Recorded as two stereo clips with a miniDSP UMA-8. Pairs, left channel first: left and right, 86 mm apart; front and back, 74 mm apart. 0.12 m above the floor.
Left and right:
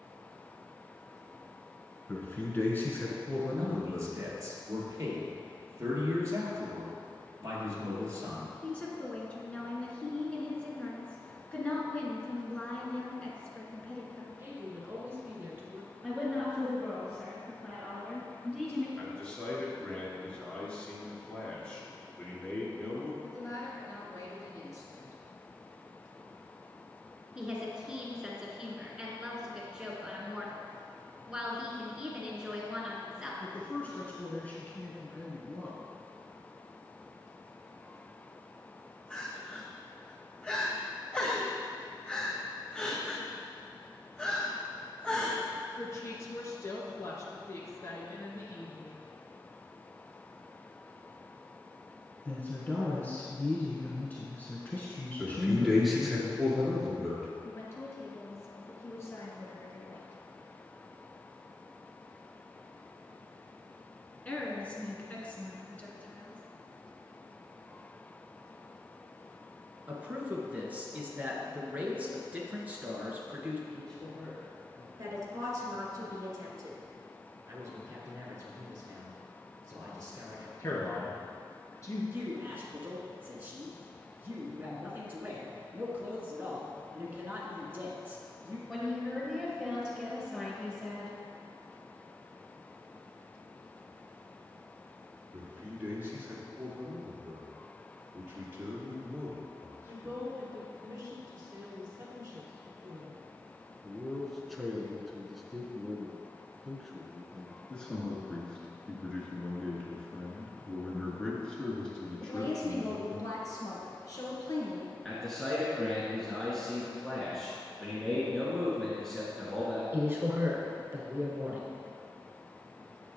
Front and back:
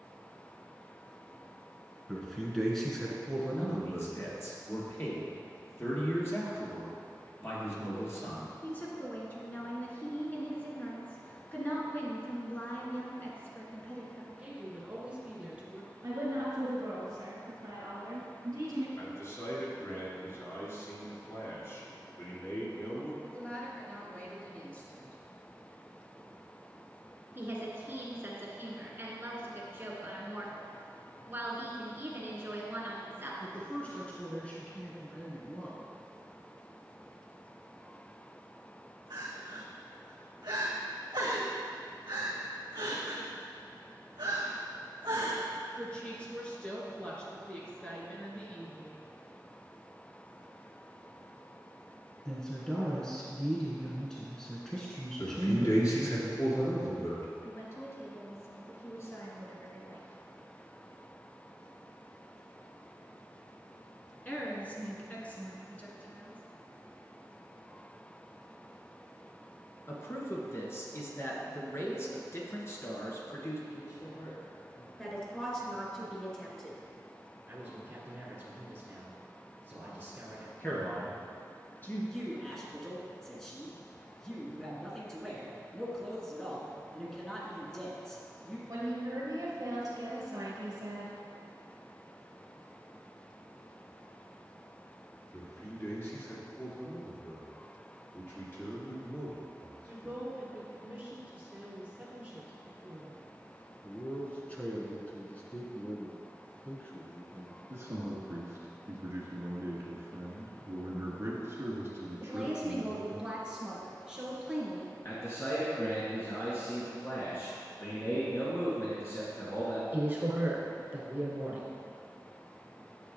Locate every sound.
2.1 s a man speaking: 80° left, 1.2 m
3.6 s a man speaking: 45° right, 2 m
8.6 s a woman speaking: 30° left, 1.6 m
14.4 s a woman speaking: 125° right, 1.5 m
16.0 s a woman speaking: straight behind, 2 m
19.0 s a man speaking: 20° left, 2 m
23.2 s a woman speaking: 65° left, 2.5 m
27.4 s a woman speaking: 160° right, 1.5 m
33.4 s a woman speaking: 50° left, 1.1 m
39.1 s crying: 165° left, 2.5 m
45.8 s a woman speaking: 65° left, 1.6 m
52.2 s a woman speaking: 70° left, 1.2 m
55.2 s a man speaking: 5° right, 2.5 m
57.4 s a woman speaking: 40° left, 2 m
64.2 s a woman speaking: 40° left, 1.2 m
69.9 s a man speaking: 30° right, 1.4 m
73.7 s a man speaking: 10° left, 2 m
75.0 s a woman speaking: 75° right, 1.9 m
77.5 s a man speaking: 130° right, 1.3 m
80.6 s a man speaking: 55° left, 1.8 m
82.1 s a man speaking: 75° right, 1.6 m
88.7 s a woman speaking: 170° left, 2 m
95.3 s a man speaking: 40° right, 2.5 m
99.9 s a woman speaking: 115° right, 1.4 m
103.8 s a man speaking: straight ahead, 1.1 m
107.7 s a man speaking: 160° left, 1.7 m
112.2 s a woman speaking: 105° left, 1.7 m
115.0 s a man speaking: 10° left, 1.7 m
119.9 s a man speaking: 135° right, 1.4 m